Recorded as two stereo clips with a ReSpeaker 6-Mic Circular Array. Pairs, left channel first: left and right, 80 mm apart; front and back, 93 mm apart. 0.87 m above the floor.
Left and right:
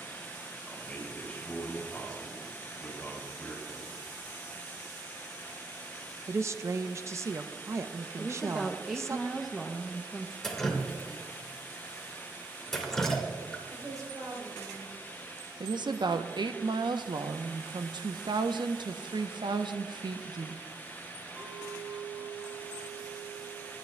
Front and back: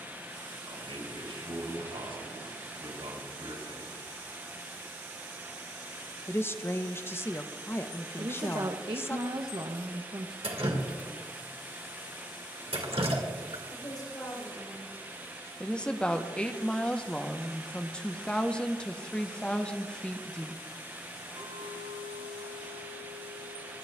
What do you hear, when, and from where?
0.7 s a man speaking: 170° left, 6.5 m
6.3 s a woman speaking: 55° right, 0.6 m
8.2 s a woman speaking: 175° right, 0.7 m
10.4 s dripping: 175° left, 1.9 m
13.7 s a woman speaking: 50° right, 4.5 m
15.6 s a woman speaking: 80° right, 0.8 m
21.4 s a clink: 160° right, 5.5 m